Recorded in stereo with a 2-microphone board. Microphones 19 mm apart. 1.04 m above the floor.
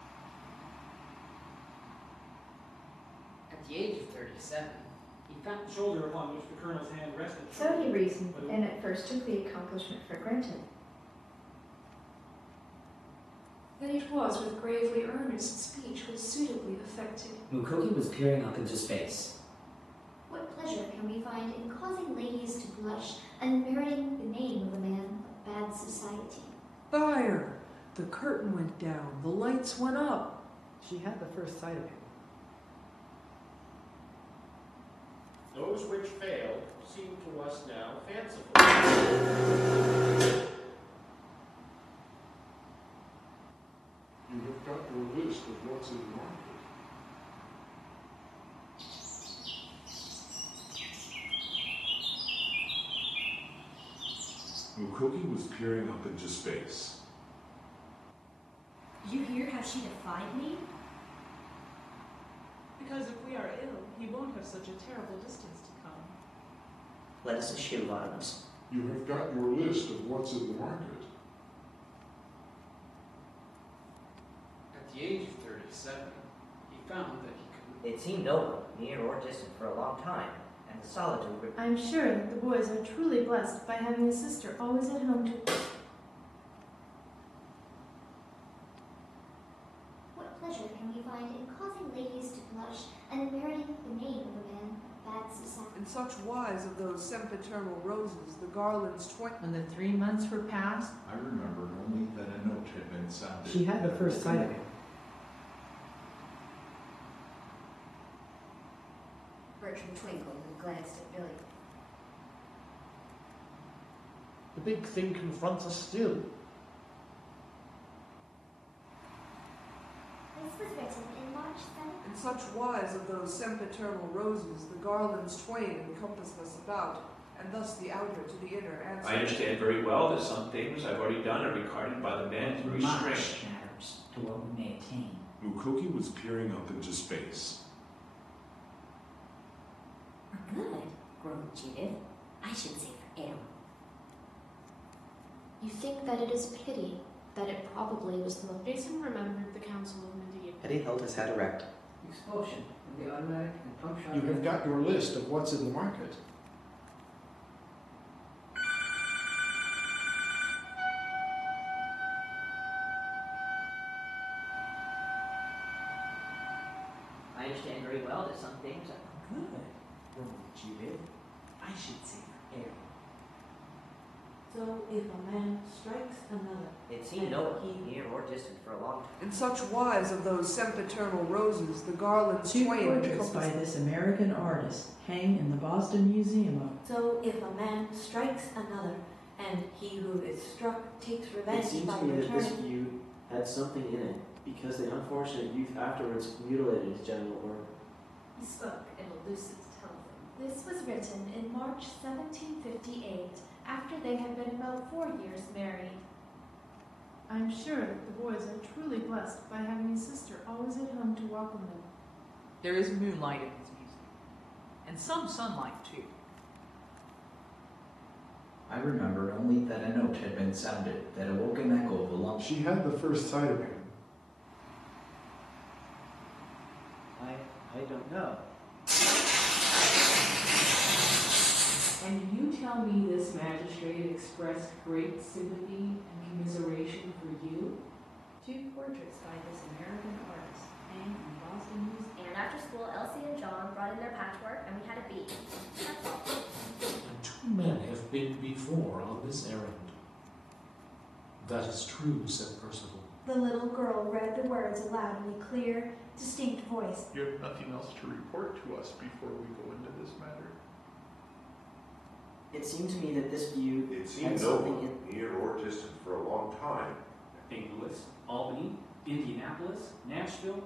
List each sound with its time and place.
3.5 s a man speaking: centre (ahead or behind), 1.0 m; by 5.5 s 15° left (ahead or behind), 1.9 m
5.6 s a man speaking: 5° right (ahead or behind), 2.0 m
7.5 s a woman speaking: 5° right (ahead or behind), 2 m
13.8 s a woman speaking: 15° right (ahead or behind), 1.9 m
17.5 s a man speaking: 15° left (ahead or behind), 2 m
20.3 s a woman speaking: 30° right (ahead or behind), 1.5 m
26.9 s a woman speaking: 25° left (ahead or behind), 0.6 m
30.8 s a man speaking: 80° right, 0.5 m
35.5 s a man speaking: 10° left (ahead or behind), 2.5 m
38.5 s a drill: 5° left (ahead or behind), 1.0 m
44.3 s a man speaking: 5° right (ahead or behind), 2 m
48.8 s a bird: 30° right (ahead or behind), 0.6 m
54.8 s a man speaking: 50° right (ahead or behind), 0.8 m
59.0 s a woman speaking: 30° left (ahead or behind), 1.3 m
62.8 s a woman speaking: 30° left (ahead or behind), 0.8 m
67.2 s a man speaking: 25° left (ahead or behind), 0.9 m
68.7 s a man speaking: 25° right (ahead or behind), 1.1 m
74.7 s a man speaking: 10° right (ahead or behind), 1.4 m
77.8 s a man speaking: 45° left (ahead or behind), 0.7 m
81.6 s a woman speaking: 35° right (ahead or behind), 0.9 m
85.5 s a snare drum: 20° left (ahead or behind), 0.8 m
90.2 s a woman speaking: 20° right (ahead or behind), 1.1 m
95.8 s a woman speaking: 45° right (ahead or behind), 0.5 m
99.4 s a woman speaking: 20° left (ahead or behind), 0.7 m
101.0 s a man speaking: 40° left (ahead or behind), 1.1 m
103.5 s a man speaking: 45° left (ahead or behind), 0.7 m
109.6 s a woman speaking: 80° right, 1.2 m
114.6 s a man speaking: 75° left (ahead or behind), 0.6 m
120.3 s a woman speaking: 45° right (ahead or behind), 0.9 m
122.0 s a woman speaking: 20° right (ahead or behind), 0.8 m
129.0 s a man speaking: 30° right (ahead or behind), 1.3 m
132.4 s a man speaking: 40° right (ahead or behind), 0.9 m
135.4 s a man speaking: 10° right (ahead or behind), 0.7 m
140.3 s a woman speaking: 15° left (ahead or behind), 1.0 m
145.6 s a woman speaking: 40° left (ahead or behind), 0.7 m
148.7 s a woman speaking: 25° right (ahead or behind), 0.7 m
150.6 s a man speaking: 30° left (ahead or behind), 0.7 m
152.0 s a man speaking: 30° right (ahead or behind), 1.5 m
154.1 s a man speaking: 30° right (ahead or behind), 0.7 m
158.6 s a phone ringing: 55° right (ahead or behind), 1.0 m
160.6 s a trumpet: 25° left (ahead or behind), 0.6 m
167.3 s a man speaking: 30° right (ahead or behind), 0.9 m
169.0 s a woman speaking: 15° left (ahead or behind), 1.3 m
174.5 s a woman speaking: 20° left (ahead or behind), 1.1 m
176.9 s a man speaking: 40° right (ahead or behind), 0.8 m
179.2 s a woman speaking: 25° left (ahead or behind), 0.5 m
182.5 s a woman speaking: 45° right (ahead or behind), 0.6 m
186.8 s a woman speaking: 10° left (ahead or behind), 1.8 m
191.5 s a man speaking: 40° right (ahead or behind), 1.5 m
198.4 s a woman speaking: 60° right (ahead or behind), 1.7 m
200.4 s a woman speaking: 35° right (ahead or behind), 1.0 m
207.3 s a woman speaking: 15° right (ahead or behind), 0.9 m
212.6 s a woman speaking: 70° right (ahead or behind), 0.5 m
218.7 s a man speaking: 55° right (ahead or behind), 1.4 m
222.4 s a man speaking: 20° right (ahead or behind), 0.8 m
227.2 s a man speaking: 15° left (ahead or behind), 0.6 m
228.9 s tearing paper: 30° right (ahead or behind), 1.5 m
232.0 s a woman speaking: 10° right (ahead or behind), 1.3 m
238.4 s a woman speaking: 30° right (ahead or behind), 0.8 m
242.2 s a woman speaking: 15° right (ahead or behind), 0.8 m
245.3 s sawing: 10° left (ahead or behind), 0.8 m
247.0 s a man speaking: 25° left (ahead or behind), 1.0 m
253.3 s a woman speaking: 45° left (ahead or behind), 1.0 m
257.1 s a man speaking: 40° right (ahead or behind), 0.7 m
262.5 s a man speaking: 25° left (ahead or behind), 1.4 m
263.9 s a man speaking: 15° right (ahead or behind), 1.6 m
267.5 s a man speaking: 15° left (ahead or behind), 1.8 m